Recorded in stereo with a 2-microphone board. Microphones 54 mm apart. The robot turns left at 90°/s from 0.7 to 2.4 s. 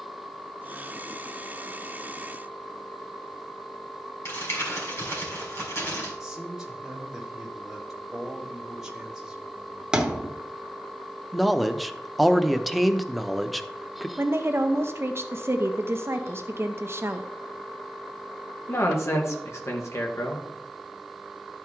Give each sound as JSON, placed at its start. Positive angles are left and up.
{"t": 4.2, "sound": "crumpling", "side_deg": 55, "distance_m": 4.0}
{"t": 6.2, "sound": "a man speaking", "side_deg": -10, "distance_m": 1.8}
{"t": 9.9, "sound": "a thud", "side_deg": -15, "distance_m": 1.0}
{"t": 11.3, "sound": "a man speaking", "side_deg": 0, "distance_m": 0.6}
{"t": 14.2, "sound": "a woman speaking", "side_deg": -50, "distance_m": 0.7}
{"t": 18.7, "sound": "a man speaking", "side_deg": 55, "distance_m": 1.5}